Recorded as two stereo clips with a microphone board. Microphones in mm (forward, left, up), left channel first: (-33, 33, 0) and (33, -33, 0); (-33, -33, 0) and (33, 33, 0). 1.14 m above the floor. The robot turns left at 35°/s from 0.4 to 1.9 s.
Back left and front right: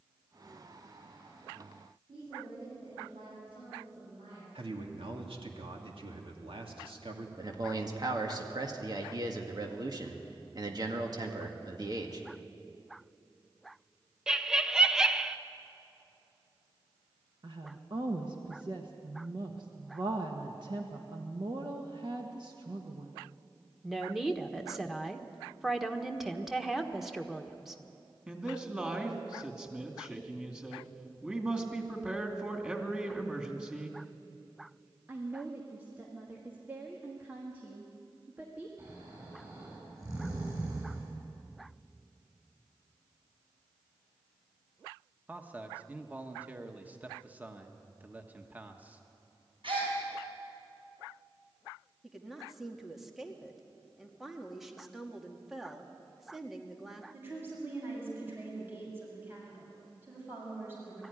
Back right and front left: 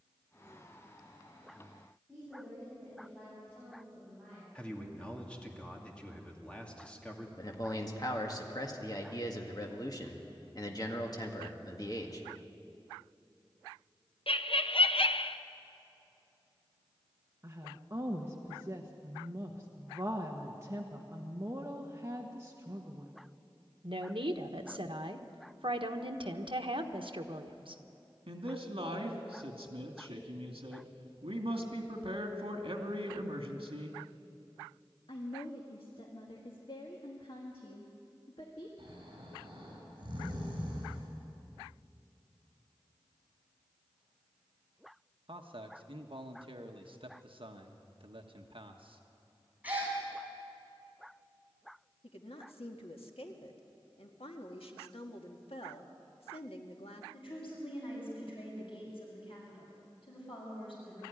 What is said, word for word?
Have you acknowledged to God that you have at last discovered But Napoleon's power suppressed the ideas of the revolution and the general temper of the age. I have always possessed the most violent temper a mortal had to struggle with. No need of it, said I, for I don't intend to have Mister Williams. In this life, said Smith, shaking his head, we must be prepared for every emergency. I know that your stepmother is very unkind to you, but be... Cossacks involuntarily stepped aside to let him pass. He could not seem to escape it, and finally she stumbled and fell, sending the glass... The troops of Leonidas betrayed the gates of the capital to the followers of the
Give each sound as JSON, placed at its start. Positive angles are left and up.
{"t": 2.1, "sound": "a woman speaking", "azimuth_deg": -50, "distance_m": 8.0}
{"t": 4.5, "sound": "a man speaking", "azimuth_deg": -55, "distance_m": 2.5}
{"t": 7.4, "sound": "a man speaking", "azimuth_deg": -90, "distance_m": 1.9}
{"t": 14.3, "sound": "laughter", "azimuth_deg": -130, "distance_m": 0.8}
{"t": 17.4, "sound": "a woman speaking", "azimuth_deg": -15, "distance_m": 1.3}
{"t": 23.8, "sound": "a woman speaking", "azimuth_deg": 40, "distance_m": 1.3}
{"t": 28.3, "sound": "a man speaking", "azimuth_deg": 30, "distance_m": 2.5}
{"t": 35.1, "sound": "a woman speaking", "azimuth_deg": -115, "distance_m": 1.9}
{"t": 38.8, "sound": "snoring", "azimuth_deg": 10, "distance_m": 7.0}
{"t": 45.3, "sound": "a man speaking", "azimuth_deg": 25, "distance_m": 1.3}
{"t": 49.6, "sound": "a gasp", "azimuth_deg": -30, "distance_m": 5.0}
{"t": 52.0, "sound": "a woman speaking", "azimuth_deg": -135, "distance_m": 1.8}
{"t": 57.1, "sound": "a woman speaking", "azimuth_deg": -110, "distance_m": 6.5}